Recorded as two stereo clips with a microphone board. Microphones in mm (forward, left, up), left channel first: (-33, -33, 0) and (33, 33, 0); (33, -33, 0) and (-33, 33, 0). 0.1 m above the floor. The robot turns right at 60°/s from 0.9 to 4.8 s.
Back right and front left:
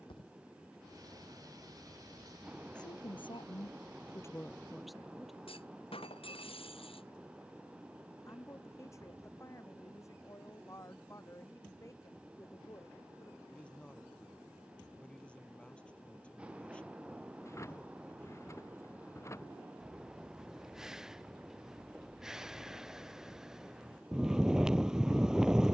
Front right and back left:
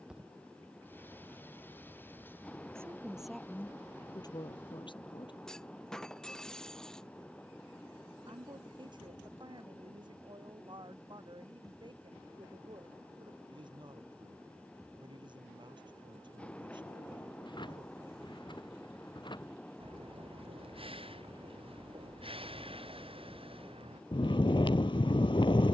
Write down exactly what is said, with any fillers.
Silk and satin, which were of course important. On board the Patriot, the firemen were using oil, lard, butter, and even bacon to give it wood. Reeve nodded, but he was a masterful observer. He looked carefully at the book.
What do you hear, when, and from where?
0.1 s a thud: 145° right
2.8 s a woman speaking: 165° right; by 5.4 s 45° right
5.5 s a clunk: 130° right
8.3 s a woman speaking: 170° left
13.5 s a man speaking: 150° left
17.4 s a drawer: 75° right
19.8 s breathing: 130° left
24.1 s snoring: 35° right